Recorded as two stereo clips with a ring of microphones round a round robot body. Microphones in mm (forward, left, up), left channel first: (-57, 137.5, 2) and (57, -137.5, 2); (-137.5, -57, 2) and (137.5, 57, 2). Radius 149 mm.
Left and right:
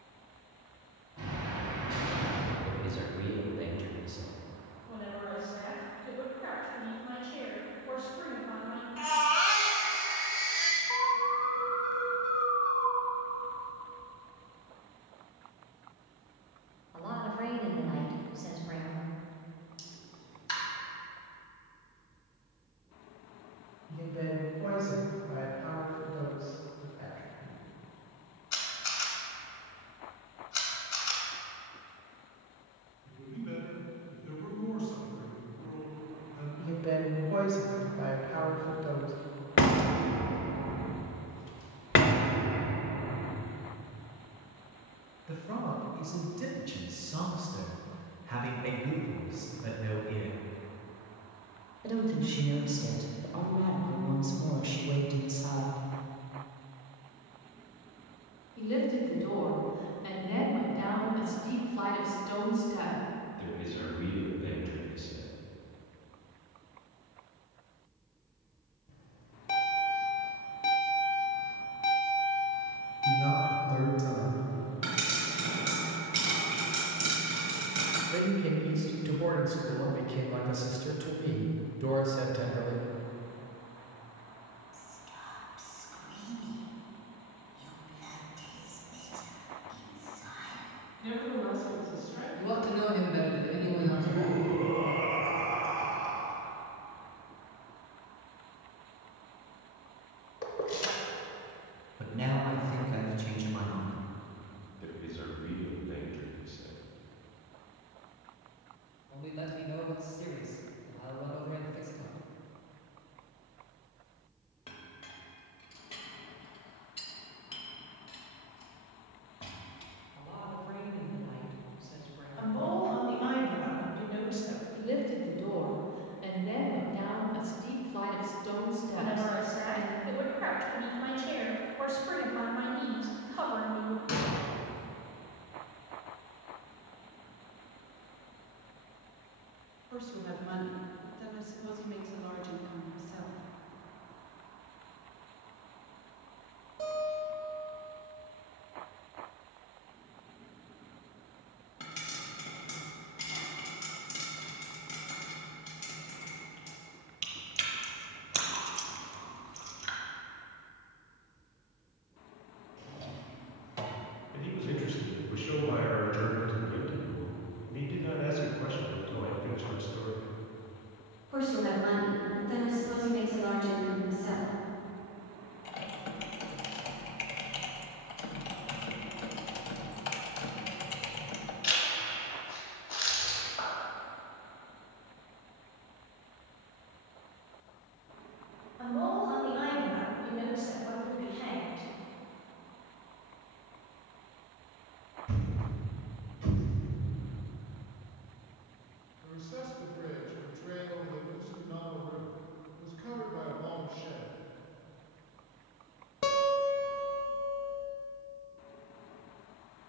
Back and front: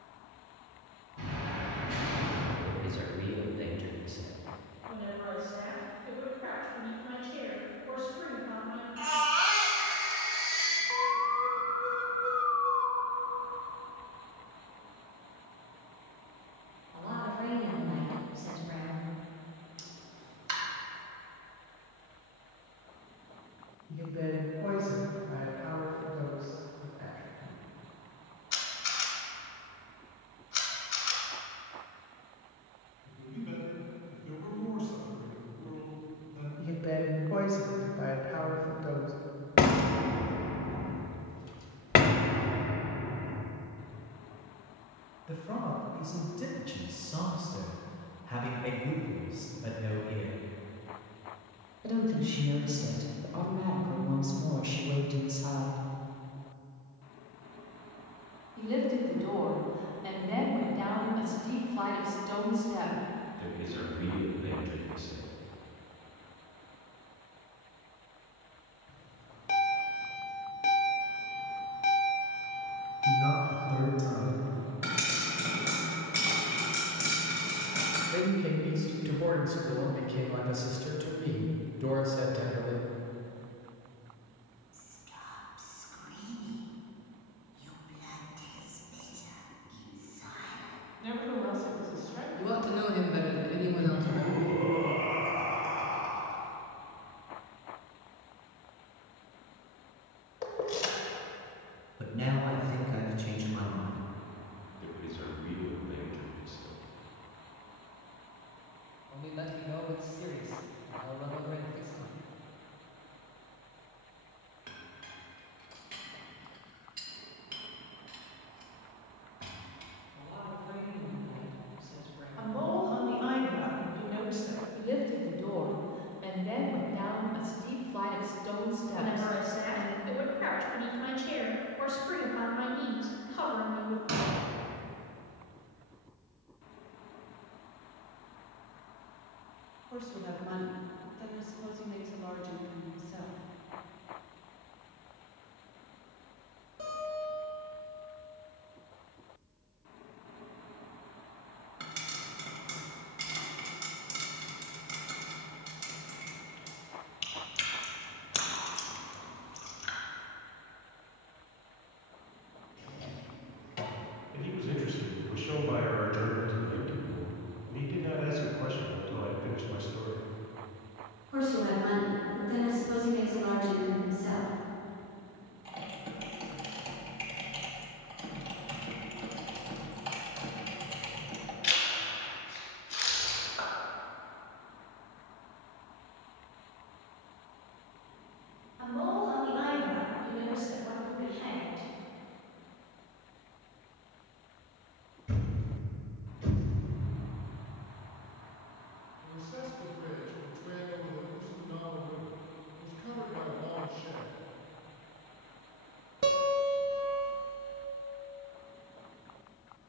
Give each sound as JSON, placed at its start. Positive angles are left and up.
{"t": 1.2, "sound": "an explosion", "azimuth_deg": 10, "distance_m": 1.6}
{"t": 2.6, "sound": "a man speaking", "azimuth_deg": -5, "distance_m": 0.9}
{"t": 4.9, "sound": "a woman speaking", "azimuth_deg": 60, "distance_m": 1.1}
{"t": 9.0, "sound": "a baby crying", "azimuth_deg": 65, "distance_m": 1.9}
{"t": 10.9, "sound": "an alarm", "azimuth_deg": 125, "distance_m": 0.6}
{"t": 16.9, "sound": "a woman speaking", "azimuth_deg": 20, "distance_m": 0.9}
{"t": 19.8, "sound": "a pop", "azimuth_deg": 40, "distance_m": 1.0}
{"t": 23.9, "sound": "a woman speaking", "azimuth_deg": -20, "distance_m": 1.4}
{"t": 28.5, "sound": "a camera shutter", "azimuth_deg": 150, "distance_m": 1.1}
{"t": 33.0, "sound": "a man speaking", "azimuth_deg": 85, "distance_m": 1.9}
{"t": 36.6, "sound": "a woman speaking", "azimuth_deg": -90, "distance_m": 0.9}
{"t": 39.6, "sound": "a door slam", "azimuth_deg": 150, "distance_m": 0.8}
{"t": 45.3, "sound": "a man speaking", "azimuth_deg": -75, "distance_m": 1.7}
{"t": 51.8, "sound": "a woman speaking", "azimuth_deg": -25, "distance_m": 0.8}
{"t": 58.6, "sound": "a woman speaking", "azimuth_deg": 95, "distance_m": 1.6}
{"t": 63.4, "sound": "a man speaking", "azimuth_deg": 50, "distance_m": 1.8}
{"t": 68.9, "sound": "a bell", "azimuth_deg": 155, "distance_m": 0.6}
{"t": 73.0, "sound": "a man speaking", "azimuth_deg": 0, "distance_m": 1.3}
{"t": 74.8, "sound": "a pop", "azimuth_deg": -50, "distance_m": 1.6}
{"t": 78.1, "sound": "a man speaking", "azimuth_deg": -25, "distance_m": 1.0}
{"t": 84.7, "sound": "whispering", "azimuth_deg": 20, "distance_m": 1.4}
{"t": 91.0, "sound": "a woman speaking", "azimuth_deg": 110, "distance_m": 2.0}
{"t": 92.4, "sound": "a man speaking", "azimuth_deg": 165, "distance_m": 1.3}
{"t": 93.8, "sound": "laughter", "azimuth_deg": 10, "distance_m": 1.9}
{"t": 100.4, "sound": "keys jangling", "azimuth_deg": 155, "distance_m": 0.7}
{"t": 102.0, "sound": "a man speaking", "azimuth_deg": -15, "distance_m": 1.3}
{"t": 104.8, "sound": "a man speaking", "azimuth_deg": 165, "distance_m": 1.0}
{"t": 109.1, "sound": "a man speaking", "azimuth_deg": 145, "distance_m": 1.0}
{"t": 114.7, "sound": "a clink", "azimuth_deg": 55, "distance_m": 0.7}
{"t": 120.2, "sound": "a woman speaking", "azimuth_deg": 15, "distance_m": 1.4}
{"t": 122.4, "sound": "a woman speaking", "azimuth_deg": 85, "distance_m": 1.7}
{"t": 124.7, "sound": "a woman speaking", "azimuth_deg": 135, "distance_m": 0.9}
{"t": 128.9, "sound": "a woman speaking", "azimuth_deg": -135, "distance_m": 0.9}
{"t": 134.1, "sound": "an explosion", "azimuth_deg": 65, "distance_m": 0.5}
{"t": 139.9, "sound": "a woman speaking", "azimuth_deg": -50, "distance_m": 1.3}
{"t": 146.8, "sound": "a guitar", "azimuth_deg": -25, "distance_m": 1.8}
{"t": 151.8, "sound": "a pop", "azimuth_deg": 45, "distance_m": 0.9}
{"t": 157.2, "sound": "chewing", "azimuth_deg": -110, "distance_m": 0.7}
{"t": 162.8, "sound": "a drawer", "azimuth_deg": -135, "distance_m": 0.7}
{"t": 164.3, "sound": "a man speaking", "azimuth_deg": 80, "distance_m": 1.4}
{"t": 171.3, "sound": "a woman speaking", "azimuth_deg": -5, "distance_m": 1.9}
{"t": 175.7, "sound": "typing on a keyboard", "azimuth_deg": 95, "distance_m": 0.5}
{"t": 181.6, "sound": "a zipper", "azimuth_deg": 160, "distance_m": 1.9}
{"t": 183.6, "sound": "a clap", "azimuth_deg": 55, "distance_m": 1.4}
{"t": 188.8, "sound": "a woman speaking", "azimuth_deg": 30, "distance_m": 1.6}
{"t": 195.3, "sound": "a thud", "azimuth_deg": -35, "distance_m": 1.7}
{"t": 199.2, "sound": "a man speaking", "azimuth_deg": -5, "distance_m": 1.5}
{"t": 206.2, "sound": "a guitar", "azimuth_deg": 80, "distance_m": 0.6}